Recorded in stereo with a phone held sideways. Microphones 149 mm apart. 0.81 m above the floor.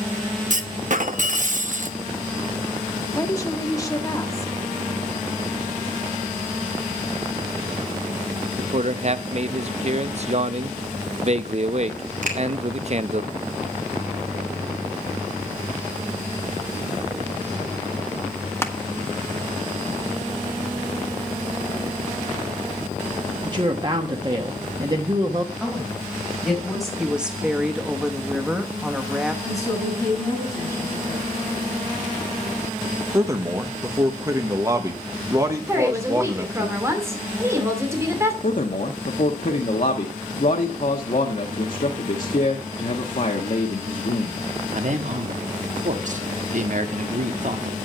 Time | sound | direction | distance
0.5 | a clunk | 60° right (ahead or behind) | 0.6 m
3.1 | a woman speaking | 25° left (ahead or behind) | 1.9 m
8.6 | a man speaking | 50° right (ahead or behind) | 0.5 m
12.2 | a finger snap | 60° right (ahead or behind) | 3 m
18.6 | crushing | 15° left (ahead or behind) | 1.4 m
23.4 | a woman speaking | 30° right (ahead or behind) | 1.2 m
25.6 | a woman speaking | centre (ahead or behind) | 4.5 m
27.0 | a woman speaking | 5° right (ahead or behind) | 1.3 m
29.4 | a woman speaking | 20° left (ahead or behind) | 5.5 m
33.1 | a man speaking | 20° right (ahead or behind) | 1.0 m
35.7 | a woman speaking | 20° right (ahead or behind) | 2.5 m
38.4 | a man speaking | 60° left (ahead or behind) | 1.1 m
44.7 | a man speaking | 55° right (ahead or behind) | 1.3 m